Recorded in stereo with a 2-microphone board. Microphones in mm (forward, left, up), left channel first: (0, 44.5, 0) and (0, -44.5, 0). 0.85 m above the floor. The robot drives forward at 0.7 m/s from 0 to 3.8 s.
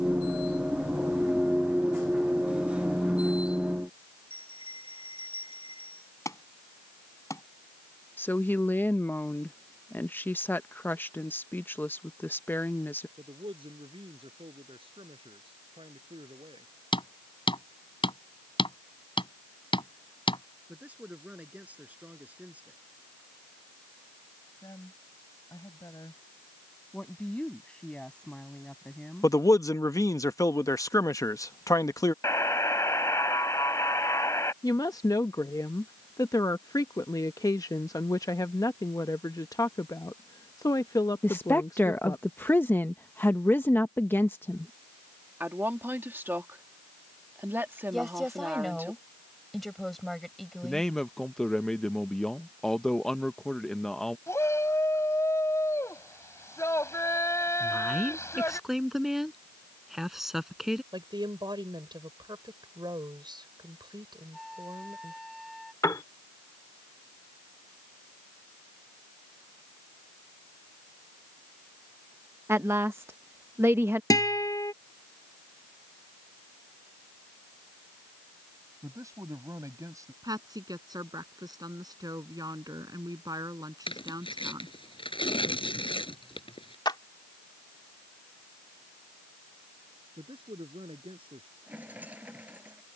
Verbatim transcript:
So he lay and moaned, and she sat crushed and speechless with despairing misery. For the woods and ravines are filled with their skirmishers, trying to clear the way. But this would have run against their strongest instinct. Then I had better... What do you? She asked, smiling up at him. But the woods and ravines are filled with their skirmishers, trying to clear... You must know, Graham, that there are frequently occasions on which I have nothing whatever to talk about, so I fill up the, the spectre of up. the prison had risen up against him. Add one pint of stock, and let simmer yes, half yes, an hour. Yes, yes, I know, until... interposed Margaret eagerly. The name of Comte Remy de Morbihan, although unrecorded in the Al... Mine? Exclaimed the man, half suffocated. Like the embodiment of a perfect rose, complete in form and... At last, Lady had... But this would have run against the... Patsy gets our breakfast on the stove yonder, and we buy our lunches downtown. But this would have run against the...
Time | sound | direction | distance
4.3 | a bell | 80° left | ?
6.2 | an alarm | 35° left (ahead or behind) | ?
8.2 | a woman speaking | 20° left (ahead or behind) | ?
13.2 | a man speaking | 80° right | ?
16.9 | hammering | 70° left (ahead or behind) | ?
20.7 | a man speaking | 15° right (ahead or behind) | ?
24.6 | a woman speaking | 45° left (ahead or behind) | ?
26.9 | a woman speaking | 15° left (ahead or behind) | ?
29.2 | a man speaking | 40° left (ahead or behind) | ?
32.2 | a buzzer | 35° left (ahead or behind) | ?
34.6 | a woman speaking | 40° left (ahead or behind) | ?
41.2 | a woman speaking | 25° left (ahead or behind) | ?
45.4 | a woman speaking | 25° right (ahead or behind) | ?
47.9 | a woman speaking | centre (ahead or behind) | ?
50.6 | a man speaking | 5° left (ahead or behind) | ?
54.3 | a shout | 30° left (ahead or behind) | ?
57.6 | a woman speaking | 5° right (ahead or behind) | ?
60.9 | a woman speaking | 60° right (ahead or behind) | ?
64.3 | a flute | centre (ahead or behind) | ?
65.8 | a piano | 40° left (ahead or behind) | ?
72.5 | a woman speaking | 25° right (ahead or behind) | ?
74.1 | a guitar | 40° left (ahead or behind) | ?
78.8 | a man speaking | 40° right (ahead or behind) | ?
80.2 | a woman speaking | 45° right (ahead or behind) | ?
83.9 | tearing paper | 75° left (ahead or behind) | ?
86.8 | a clap | 55° left (ahead or behind) | ?
90.2 | a man speaking | 85° right | ?
91.7 | a rattle | 20° right (ahead or behind) | ?